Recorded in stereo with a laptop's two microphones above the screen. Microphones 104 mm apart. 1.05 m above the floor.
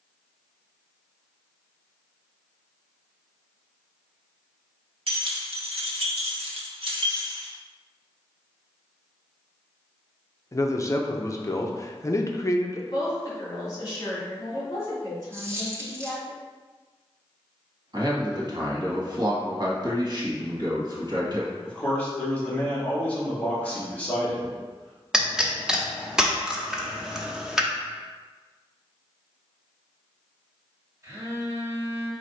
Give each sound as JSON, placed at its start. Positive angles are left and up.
{"t": 5.1, "sound": "keys jangling", "side_deg": -70, "distance_m": 1.4}
{"t": 10.5, "sound": "a man speaking", "side_deg": 30, "distance_m": 0.6}
{"t": 12.9, "sound": "a woman speaking", "side_deg": 35, "distance_m": 1.7}
{"t": 15.3, "sound": "a dropped coin", "side_deg": -30, "distance_m": 1.1}
{"t": 17.9, "sound": "a man speaking", "side_deg": -45, "distance_m": 1.6}
{"t": 21.6, "sound": "a man speaking", "side_deg": 15, "distance_m": 0.9}
{"t": 25.1, "sound": "a pop", "side_deg": -5, "distance_m": 1.0}
{"t": 31.0, "sound": "a phone buzzing", "side_deg": -30, "distance_m": 1.3}